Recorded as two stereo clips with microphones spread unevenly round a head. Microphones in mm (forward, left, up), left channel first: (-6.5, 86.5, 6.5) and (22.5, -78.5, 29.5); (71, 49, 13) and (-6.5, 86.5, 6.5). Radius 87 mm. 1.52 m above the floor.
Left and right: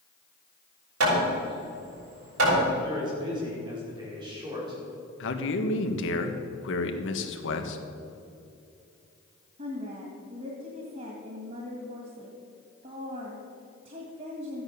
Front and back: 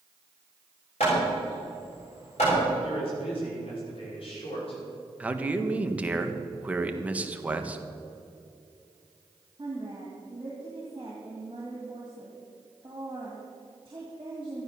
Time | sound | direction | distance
1.0 | hammering | 75° right | 6 m
2.8 | a man speaking | 15° right | 5.5 m
5.2 | a man speaking | 80° left | 1.5 m
9.6 | a woman speaking | 130° right | 1.9 m